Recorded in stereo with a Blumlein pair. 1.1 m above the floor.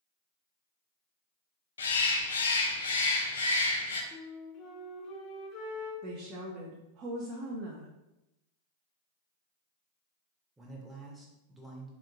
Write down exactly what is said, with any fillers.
They shouted, "Hosanna!" When at last, blind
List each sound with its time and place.
1.8 s a bird: 70° left, 0.6 m
4.1 s a flute: 30° left, 1.1 m
6.0 s a woman speaking: 35° right, 0.7 m
10.6 s a man speaking: 10° right, 1.1 m